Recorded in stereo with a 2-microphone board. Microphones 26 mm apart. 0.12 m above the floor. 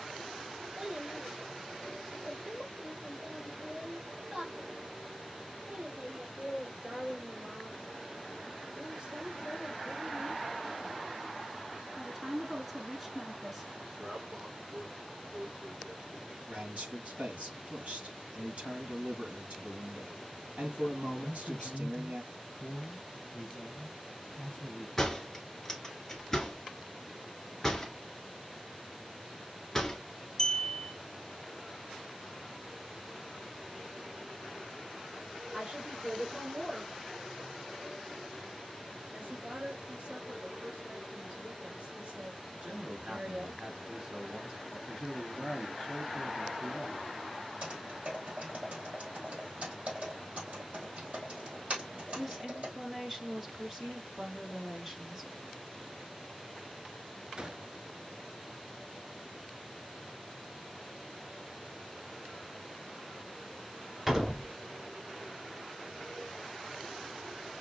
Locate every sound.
0.8 s a child speaking: 45° right (ahead or behind), 2.5 m
6.4 s a woman speaking: 40° right (ahead or behind), 2.5 m
12.0 s a woman speaking: centre (ahead or behind), 1.1 m
13.8 s a man speaking: 50° right (ahead or behind), 3.5 m
16.5 s a man speaking: 55° right (ahead or behind), 2.5 m
21.2 s a man speaking: 35° left (ahead or behind), 1.6 m
25.0 s a door slam: 15° left (ahead or behind), 1.0 m
30.4 s a clink: 20° left (ahead or behind), 0.8 m
35.5 s a woman speaking: 40° right (ahead or behind), 3 m
39.1 s a woman speaking: 50° right (ahead or behind), 3 m
42.5 s a man speaking: 25° right (ahead or behind), 1.8 m
44.9 s a man speaking: 5° left (ahead or behind), 1.8 m
47.6 s typing on a keyboard: 55° right (ahead or behind), 3 m
52.1 s a woman speaking: 15° right (ahead or behind), 2 m
57.4 s a gunshot: 40° right (ahead or behind), 0.7 m
64.1 s a door slam: 15° right (ahead or behind), 1.0 m